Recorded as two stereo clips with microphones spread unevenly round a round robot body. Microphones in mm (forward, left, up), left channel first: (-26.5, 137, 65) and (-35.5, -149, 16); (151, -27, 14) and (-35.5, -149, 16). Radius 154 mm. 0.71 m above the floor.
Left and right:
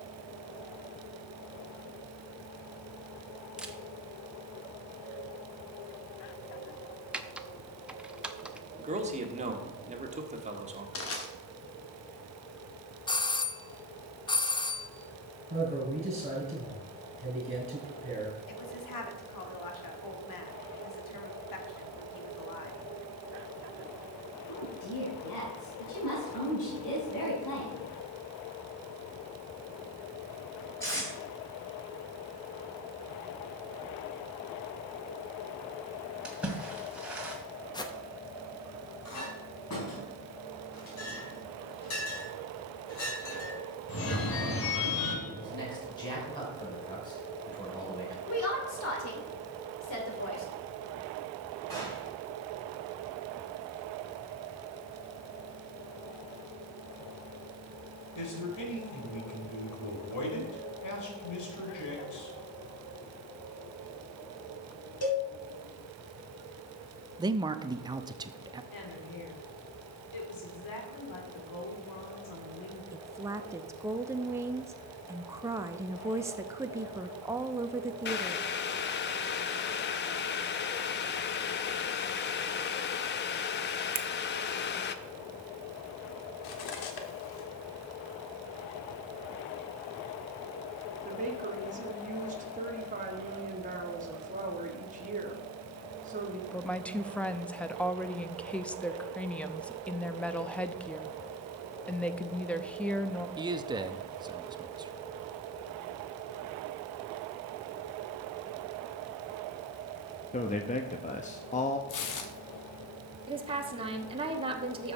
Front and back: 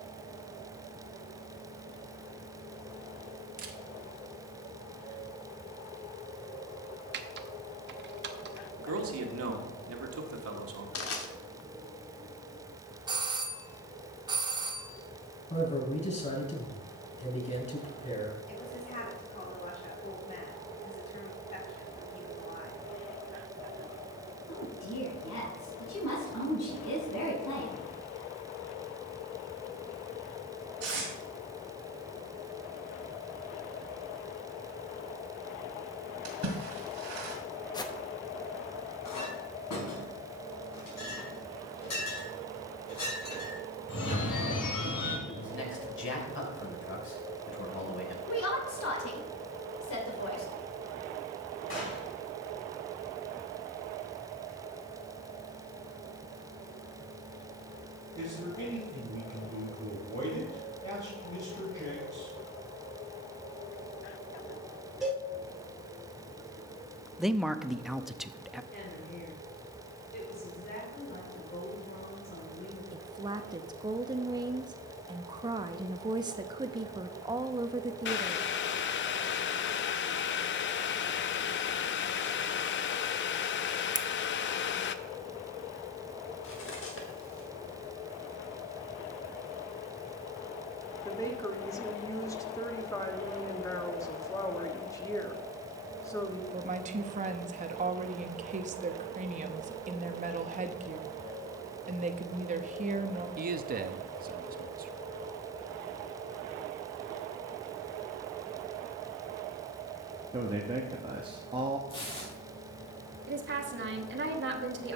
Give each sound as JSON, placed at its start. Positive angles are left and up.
{"t": 3.6, "sound": "a camera shutter", "azimuth_deg": -165, "distance_m": 1.2}
{"t": 7.1, "sound": "typing on a keyboard", "azimuth_deg": -170, "distance_m": 0.7}
{"t": 8.8, "sound": "a man speaking", "azimuth_deg": -150, "distance_m": 1.6}
{"t": 10.9, "sound": "crushing", "azimuth_deg": 40, "distance_m": 1.9}
{"t": 13.1, "sound": "a doorbell", "azimuth_deg": 165, "distance_m": 0.9}
{"t": 15.5, "sound": "a man speaking", "azimuth_deg": -25, "distance_m": 6.0}
{"t": 18.5, "sound": "a woman speaking", "azimuth_deg": 100, "distance_m": 1.9}
{"t": 24.5, "sound": "a woman speaking", "azimuth_deg": 55, "distance_m": 4.5}
{"t": 30.8, "sound": "tape being pulled", "azimuth_deg": 170, "distance_m": 5.0}
{"t": 36.2, "sound": "a splash", "azimuth_deg": 180, "distance_m": 2.0}
{"t": 37.7, "sound": "a whoosh", "azimuth_deg": 10, "distance_m": 0.9}
{"t": 39.0, "sound": "a clink", "azimuth_deg": 45, "distance_m": 5.0}
{"t": 43.9, "sound": "a phone ringing", "azimuth_deg": 65, "distance_m": 2.0}
{"t": 45.3, "sound": "a man speaking", "azimuth_deg": 10, "distance_m": 4.0}
{"t": 48.2, "sound": "a woman speaking", "azimuth_deg": 45, "distance_m": 3.0}
{"t": 51.7, "sound": "a gunshot", "azimuth_deg": 10, "distance_m": 4.5}
{"t": 58.1, "sound": "a man speaking", "azimuth_deg": 115, "distance_m": 3.5}
{"t": 65.0, "sound": "a cowbell", "azimuth_deg": 125, "distance_m": 2.5}
{"t": 67.2, "sound": "a man speaking", "azimuth_deg": -60, "distance_m": 0.6}
{"t": 68.7, "sound": "a woman speaking", "azimuth_deg": 95, "distance_m": 2.0}
{"t": 72.9, "sound": "a woman speaking", "azimuth_deg": -115, "distance_m": 0.5}
{"t": 78.0, "sound": "boiling", "azimuth_deg": 35, "distance_m": 0.5}
{"t": 84.0, "sound": "a finger snap", "azimuth_deg": -75, "distance_m": 0.8}
{"t": 86.4, "sound": "cutlery clinking", "azimuth_deg": 85, "distance_m": 1.3}
{"t": 91.0, "sound": "a woman speaking", "azimuth_deg": -40, "distance_m": 1.6}
{"t": 96.5, "sound": "a woman speaking", "azimuth_deg": -175, "distance_m": 0.7}
{"t": 103.4, "sound": "a man speaking", "azimuth_deg": -145, "distance_m": 0.6}
{"t": 110.3, "sound": "a man speaking", "azimuth_deg": 155, "distance_m": 0.7}
{"t": 111.9, "sound": "tearing paper", "azimuth_deg": 105, "distance_m": 1.3}
{"t": 113.3, "sound": "a woman speaking", "azimuth_deg": -150, "distance_m": 1.3}